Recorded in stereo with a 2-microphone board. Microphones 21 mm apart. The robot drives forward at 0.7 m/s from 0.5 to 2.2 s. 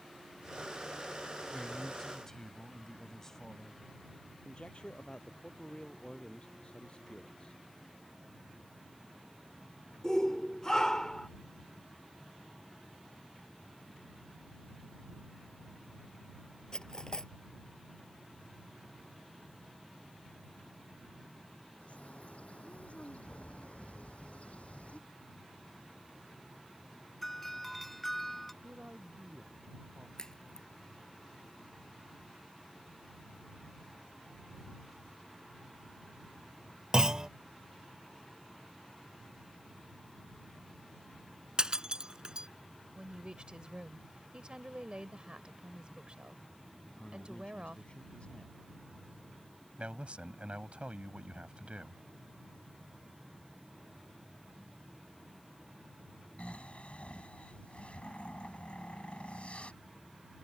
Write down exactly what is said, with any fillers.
They moved to the table and the others followed. Conjecture about the corporeal organs of some spirits. Reached his room, he tenderly laid the hat upon his bookshelf, and to wear off. Now listen, and I will tell you what you have to do.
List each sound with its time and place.
1.5 s a man speaking: 25° left (ahead or behind); by 3.8 s 20° left (ahead or behind)
4.5 s a man speaking: 50° left (ahead or behind)
10.0 s a shout: 25° left (ahead or behind)
16.7 s cutlery clinking: 35° left (ahead or behind)
21.8 s a bird: 80° left
27.2 s a doorbell: 5° left (ahead or behind)
28.6 s a man speaking: 85° right
30.2 s a crack: 30° left (ahead or behind)
36.9 s a clunk: 35° right (ahead or behind)
41.6 s breaking glass: 35° right (ahead or behind)
43.0 s a woman speaking: 50° right (ahead or behind)
46.9 s a man speaking: 60° left (ahead or behind)
49.8 s a man speaking: 65° right (ahead or behind)
56.4 s snoring: 70° left (ahead or behind)